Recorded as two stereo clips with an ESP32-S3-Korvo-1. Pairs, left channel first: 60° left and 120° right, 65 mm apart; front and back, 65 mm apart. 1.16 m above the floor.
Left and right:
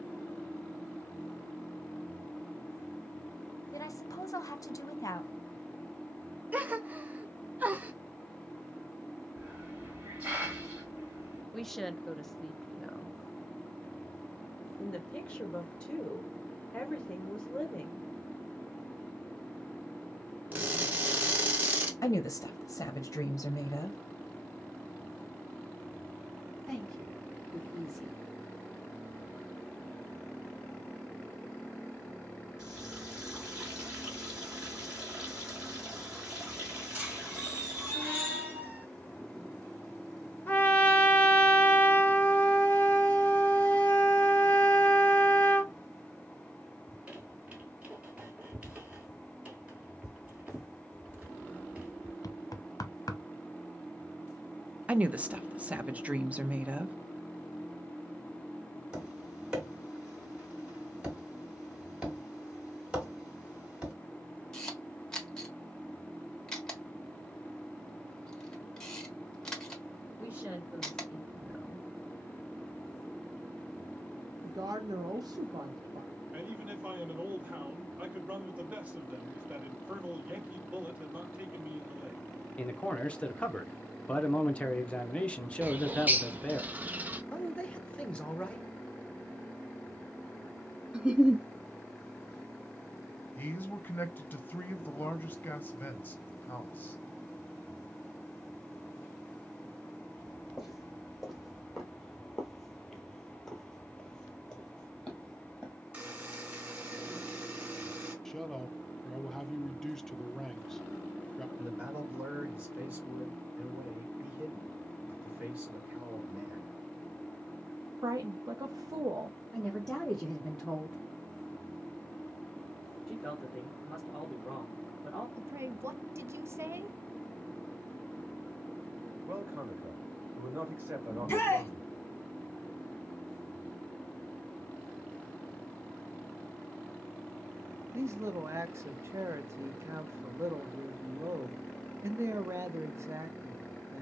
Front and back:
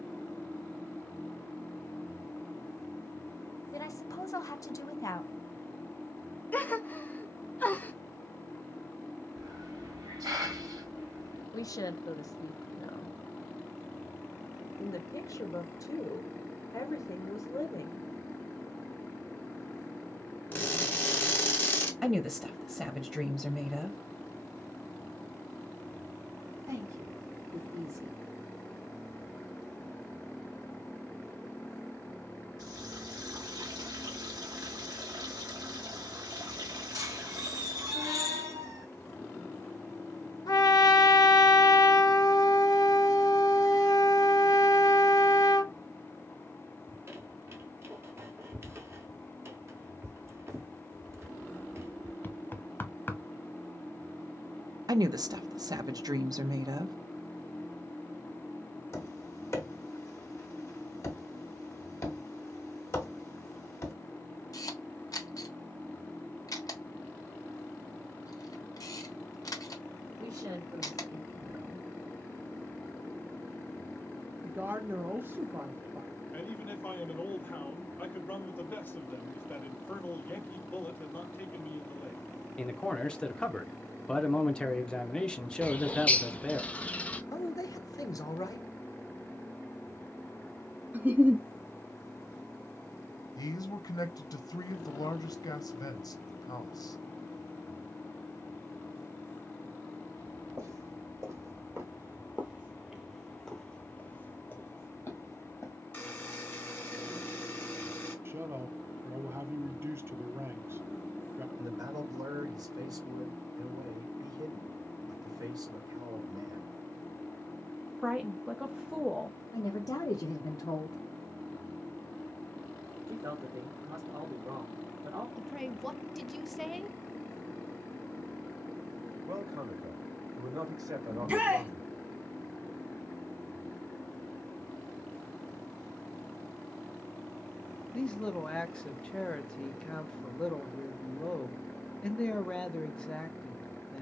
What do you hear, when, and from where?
3.7 s a woman speaking: 30° left, 0.7 m
6.5 s a gasp: 60° right, 0.5 m
9.4 s a hiss: 170° left, 2.5 m
11.5 s a woman speaking: 25° right, 0.6 m
14.8 s a woman speaking: 10° right, 1.1 m
20.5 s crushing: 60° right, 1.4 m
22.0 s a woman speaking: 100° left, 0.7 m
26.7 s a woman speaking: 150° left, 2.5 m
32.6 s a running tap: 160° left, 2.5 m
36.9 s a squeak: 170° left, 2.5 m
40.5 s a trumpet: 5° right, 0.9 m
46.9 s a squeak: straight behind, 1.4 m
52.2 s knocking: 55° left, 0.7 m
54.9 s a woman speaking: 170° left, 0.7 m
58.9 s tapping: 45° right, 1.9 m
64.5 s a camera shutter: 20° right, 1.3 m
70.2 s a woman speaking: 175° left, 3 m
74.4 s a woman speaking: 125° right, 0.6 m
76.3 s a man speaking: 60° right, 1.0 m
82.6 s a man speaking: 45° left, 0.7 m
85.6 s a bird: 65° right, 0.5 m
87.3 s a man speaking: 10° right, 0.9 m
90.9 s a giggle: straight behind, 0.6 m
93.4 s a man speaking: straight ahead, 1.0 m
100.2 s footsteps: 155° left, 2 m; by 105.8 s 15° right, 1.7 m
105.9 s a buzzer: 55° right, 1.9 m
108.2 s a man speaking: 140° left, 0.6 m
111.6 s a man speaking: 170° left, 1.9 m
118.0 s a woman speaking: 95° right, 0.5 m
119.5 s a woman speaking: 25° right, 0.8 m
123.1 s a man speaking: 145° left, 1.0 m
125.4 s a woman speaking: 90° right, 0.5 m
129.2 s a man speaking: 175° right, 1.6 m
131.1 s a shout: 120° left, 1.2 m
137.9 s a man speaking: 75° right, 0.8 m